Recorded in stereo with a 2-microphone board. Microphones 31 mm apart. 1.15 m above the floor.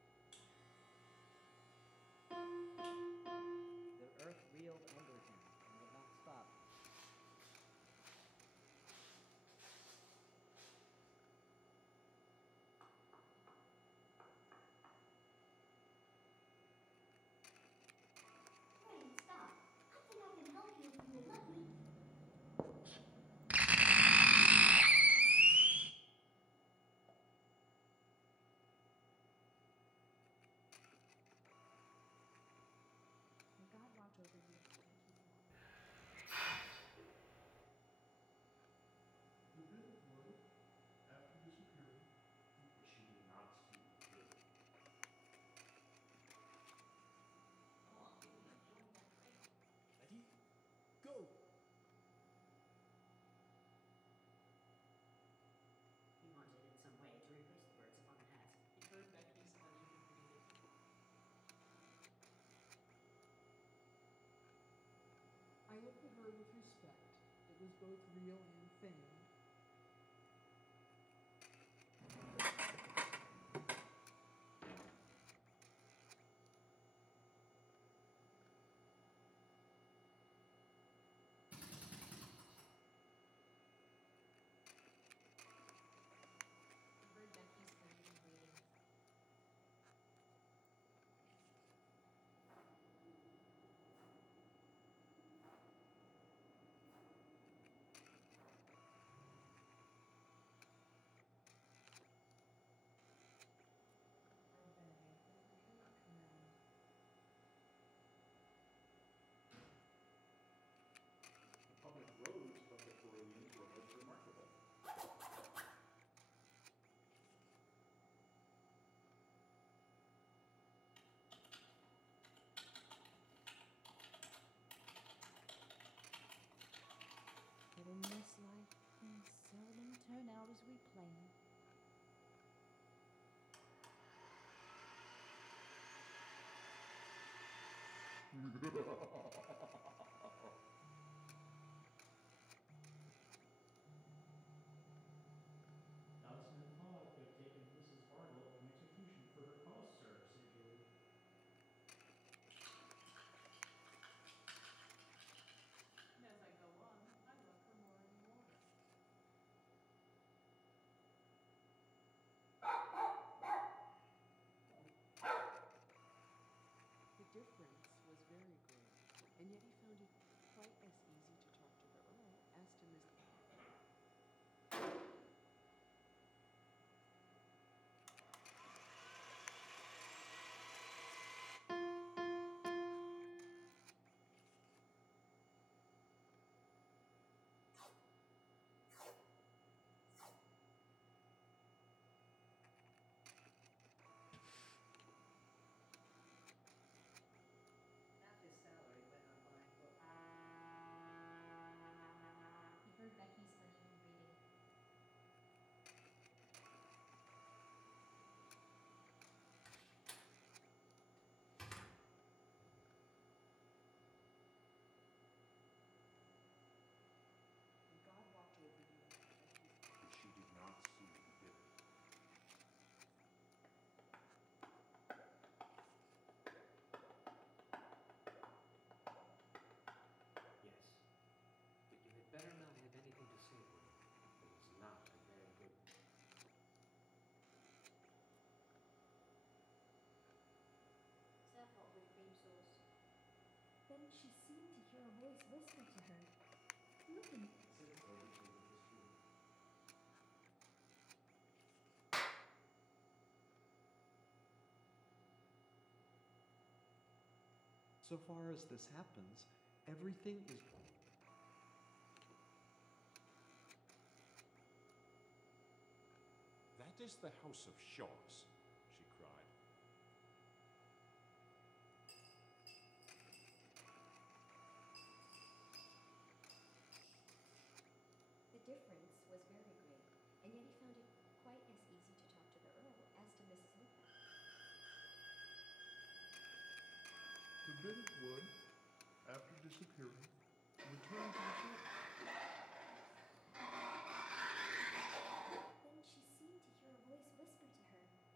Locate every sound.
0.3 s a buzzer: 25° right (ahead or behind), 2.5 m
2.3 s a piano: 35° right (ahead or behind), 3 m
4.0 s a man speaking: 20° right (ahead or behind), 0.9 m
6.6 s footsteps: 60° right (ahead or behind), 6.5 m; by 11.1 s 75° right (ahead or behind), 11 m
12.8 s knocking: 65° right (ahead or behind), 3.5 m
18.8 s a woman speaking: 75° right (ahead or behind), 6 m
21.0 s writing: 55° right (ahead or behind), 0.8 m
27.1 s a pop: 40° right (ahead or behind), 1.9 m
33.6 s a woman speaking: 20° left (ahead or behind), 1.0 m
35.5 s a hiss: 75° right (ahead or behind), 3.5 m
39.5 s a man speaking: 85° right, 7.5 m
42.8 s a man speaking: 55° right (ahead or behind), 6 m
47.9 s a man speaking: 80° right, 9 m
50.0 s a man speaking: 5° left (ahead or behind), 0.9 m
56.2 s a man speaking: 70° right (ahead or behind), 3.5 m
58.8 s a woman speaking: centre (ahead or behind), 3 m
65.7 s a woman speaking: 65° left (ahead or behind), 1.1 m
72.0 s dishes clattering: 75° right (ahead or behind), 0.5 m
74.6 s dishes clattering: 55° left (ahead or behind), 0.6 m
81.5 s a drill: 60° right (ahead or behind), 7 m
87.0 s a woman speaking: 10° left (ahead or behind), 4 m
92.3 s footsteps: 10° right (ahead or behind), 4.5 m; by 98.8 s 65° right (ahead or behind), 6 m
98.9 s a whoosh: 35° right (ahead or behind), 4.5 m
104.5 s a woman speaking: 80° right, 5 m
109.5 s a door slam: 85° right, 8.5 m
111.7 s a man speaking: 25° right (ahead or behind), 3 m
114.8 s a zipper: 10° right (ahead or behind), 1.7 m
121.0 s typing on a keyboard: 40° left (ahead or behind), 1.8 m
127.8 s a woman speaking: 30° right (ahead or behind), 0.7 m
133.5 s a blender: 10° left (ahead or behind), 2 m
138.3 s laughter: 60° right (ahead or behind), 0.9 m
140.6 s a phone buzzing: 35° left (ahead or behind), 1.0 m
146.2 s a man speaking: 70° right (ahead or behind), 8.5 m
152.5 s keys jangling: 65° right (ahead or behind), 4.5 m
156.2 s a woman speaking: 70° right (ahead or behind), 3.5 m
162.6 s a dog barking: 25° left (ahead or behind), 2.5 m
167.2 s a woman speaking: 35° left (ahead or behind), 0.8 m
173.2 s a cough: 80° right, 7 m
174.7 s a gunshot: 35° left (ahead or behind), 0.9 m
178.1 s a blender: 5° left (ahead or behind), 0.6 m
181.7 s a piano: 5° right (ahead or behind), 0.9 m
187.7 s tape being pulled: 15° left (ahead or behind), 1.1 m
194.3 s breathing: 25° left (ahead or behind), 0.6 m
198.2 s a man speaking: 65° right (ahead or behind), 3.5 m
200.0 s a trumpet: 30° left (ahead or behind), 3 m
202.8 s a woman speaking: 75° right (ahead or behind), 1.8 m
209.7 s a door slam: 10° left (ahead or behind), 1.9 m
212.5 s breathing: 70° right (ahead or behind), 4 m
217.9 s a woman speaking: 15° left (ahead or behind), 3 m
220.0 s a man speaking: 5° left (ahead or behind), 1.7 m
223.6 s tapping: 40° left (ahead or behind), 1.6 m
230.6 s a man speaking: 50° left (ahead or behind), 2.0 m
235.9 s a snare drum: 45° right (ahead or behind), 5 m
241.5 s a woman speaking: 30° right (ahead or behind), 3.5 m
243.9 s a woman speaking: 60° left (ahead or behind), 1.2 m
247.6 s a man speaking: 75° right (ahead or behind), 3 m
252.1 s a clap: 5° left (ahead or behind), 0.6 m
258.0 s a man speaking: 35° left (ahead or behind), 0.9 m
260.7 s knocking: 15° right (ahead or behind), 3.5 m
266.8 s a man speaking: 5° left (ahead or behind), 0.8 m
272.1 s a dropped coin: 65° right (ahead or behind), 5 m
278.5 s a woman speaking: 20° right (ahead or behind), 2 m
284.0 s a violin: 50° right (ahead or behind), 2 m
287.6 s a man speaking: 35° right (ahead or behind), 1.3 m
290.8 s a sliding door: 35° right (ahead or behind), 1.0 m
295.8 s a woman speaking: 5° right (ahead or behind), 3 m